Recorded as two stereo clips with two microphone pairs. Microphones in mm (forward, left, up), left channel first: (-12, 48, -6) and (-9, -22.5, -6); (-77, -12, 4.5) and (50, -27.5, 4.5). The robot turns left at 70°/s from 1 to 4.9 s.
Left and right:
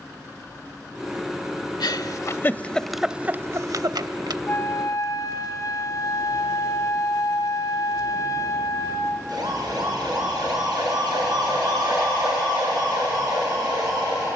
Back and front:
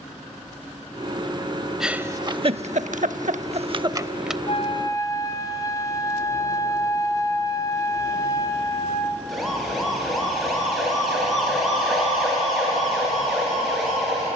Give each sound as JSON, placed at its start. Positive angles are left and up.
{"t": 1.8, "sound": "a giggle", "azimuth_deg": 80, "distance_m": 0.5}
{"t": 4.5, "sound": "a flute", "azimuth_deg": 145, "distance_m": 2.5}
{"t": 9.3, "sound": "a siren", "azimuth_deg": -95, "distance_m": 6.0}